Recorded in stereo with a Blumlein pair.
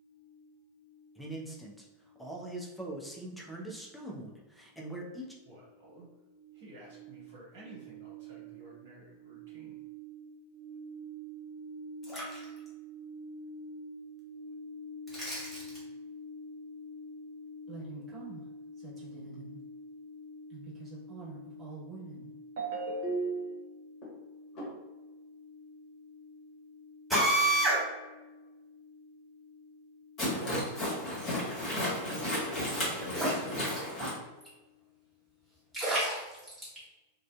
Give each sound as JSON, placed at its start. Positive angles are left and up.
{"t": 1.1, "sound": "a man speaking", "azimuth_deg": 5, "distance_m": 0.5}
{"t": 5.4, "sound": "a man speaking", "azimuth_deg": -50, "distance_m": 1.4}
{"t": 12.0, "sound": "a splash", "azimuth_deg": 15, "distance_m": 0.8}
{"t": 15.1, "sound": "crushing", "azimuth_deg": 10, "distance_m": 1.4}
{"t": 17.7, "sound": "a woman speaking", "azimuth_deg": -20, "distance_m": 1.2}
{"t": 22.6, "sound": "a ringtone", "azimuth_deg": -50, "distance_m": 0.5}
{"t": 24.0, "sound": "dishes clattering", "azimuth_deg": 35, "distance_m": 1.0}
{"t": 27.1, "sound": "a drill", "azimuth_deg": 0, "distance_m": 1.5}
{"t": 30.2, "sound": "a rattle", "azimuth_deg": 25, "distance_m": 1.2}
{"t": 33.1, "sound": "a splash", "azimuth_deg": -5, "distance_m": 1.3}